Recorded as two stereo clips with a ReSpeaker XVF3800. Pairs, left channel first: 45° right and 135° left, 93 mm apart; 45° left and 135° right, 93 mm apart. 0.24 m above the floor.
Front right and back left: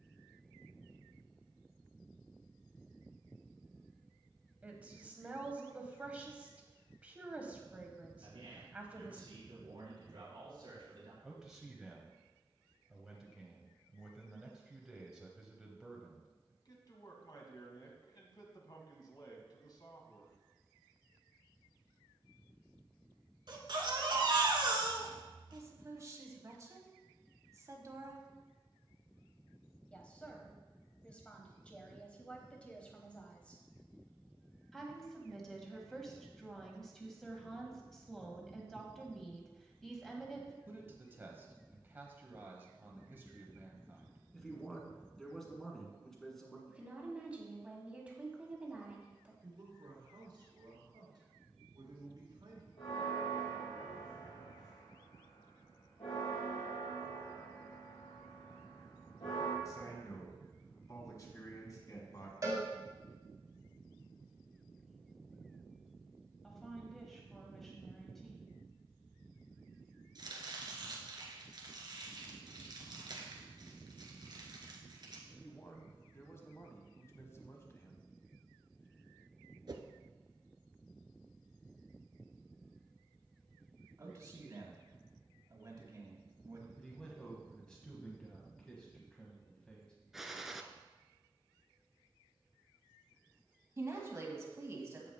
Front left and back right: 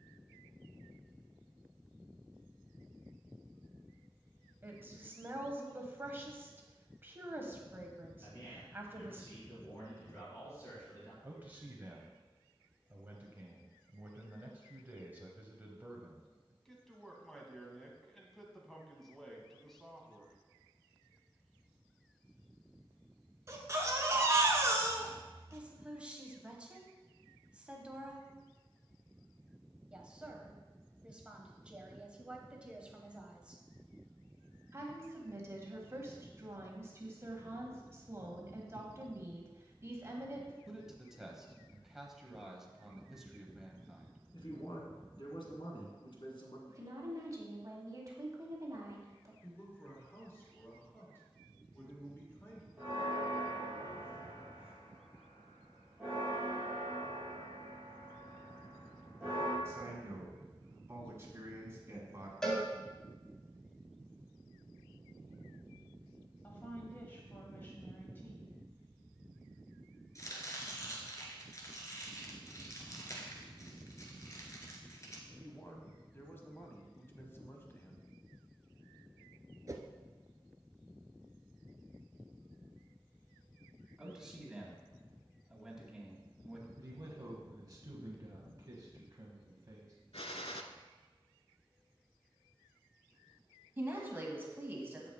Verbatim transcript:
It smells the freshest, purest fragrance after the steam. Out to sea then, I went again, and within the next few days I visited Bergen. Get to work, my dear Nick, and fit the pumpkin's leg to the software. I suppose she's wretched? Said Dora. Yes, sir, responded Jerry as he wiped the tears from his eyes. Having submitted her first drawings to Sir Hans Sloane and Doctor Mead, these eminent... Put it to the test, and cast your eyes upon the history of mankind. If he won, there was the money, which made someone... You cannot imagine in what mere twinkling of an eye... You look for a house or a hut, where they will be kind for you. Side note, all experience get bought. A fine dish for missionary tea. If he won, there was the money, which meant so much to him. Out to sea then, I went again. When we went over, stooping down, kissed her trembling face. He naturally was pleased at the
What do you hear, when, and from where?
4.6 s a woman speaking: 170° right, 1.1 m
8.2 s a man speaking: 100° left, 3.5 m
11.2 s a man speaking: 150° right, 1.0 m
16.6 s a man speaking: 40° right, 1.6 m
23.5 s a baby crying: 165° left, 1.2 m
25.5 s a woman speaking: 155° left, 1.2 m
29.9 s a woman speaking: 85° right, 1.0 m
34.7 s a woman speaking: 125° right, 1.6 m
40.7 s a man speaking: 150° left, 1.2 m
44.3 s a man speaking: 40° left, 1.9 m
46.7 s a woman speaking: 155° right, 1.9 m
49.4 s a man speaking: 105° left, 3.5 m
52.8 s a bell: 60° right, 3.5 m
59.6 s a man speaking: 85° right, 2 m
62.4 s a cowbell: 125° left, 1.9 m
66.4 s a woman speaking: 40° left, 1.2 m
70.2 s chopping: 100° left, 1.4 m
75.3 s a man speaking: 5° right, 1.2 m
79.7 s a whoosh: 170° left, 0.7 m
84.0 s a man speaking: 145° left, 1.9 m
86.8 s a man speaking: 120° right, 1.4 m
90.1 s a gunshot: 50° left, 0.5 m
93.8 s a woman speaking: 175° left, 1.5 m